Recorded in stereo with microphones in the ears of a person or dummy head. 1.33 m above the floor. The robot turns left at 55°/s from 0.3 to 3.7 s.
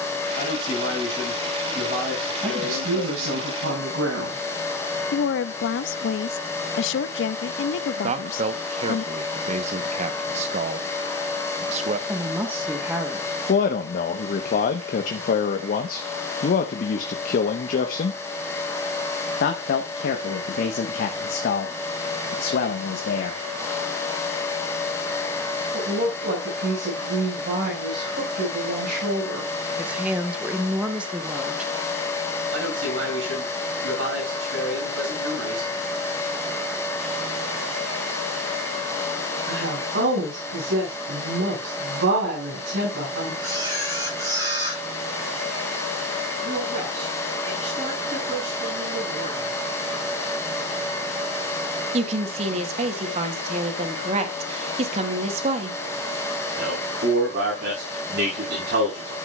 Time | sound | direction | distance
0.4 | a man speaking | 50° left | 7 m
2.4 | a woman speaking | 40° right | 6 m
5.1 | a woman speaking | 75° left (ahead or behind) | 0.7 m
8.0 | a man speaking | 35° right (ahead or behind) | 0.9 m
12.1 | a woman speaking | 10° right (ahead or behind) | 1.4 m
13.5 | a man speaking | 50° left (ahead or behind) | 1.0 m
19.4 | a man speaking | 60° left (ahead or behind) | 1.4 m
25.7 | a woman speaking | 50° right (ahead or behind) | 5.5 m
29.8 | a woman speaking | 15° right (ahead or behind) | 1.3 m
32.5 | a man speaking | 65° right (ahead or behind) | 7.5 m
39.5 | a woman speaking | 60° right (ahead or behind) | 6.5 m
43.4 | a camera shutter | 15° right (ahead or behind) | 7 m
46.4 | a man speaking | 35° right (ahead or behind) | 8.5 m
51.9 | a woman speaking | 40° right (ahead or behind) | 2 m
56.6 | a man speaking | 55° right (ahead or behind) | 7.5 m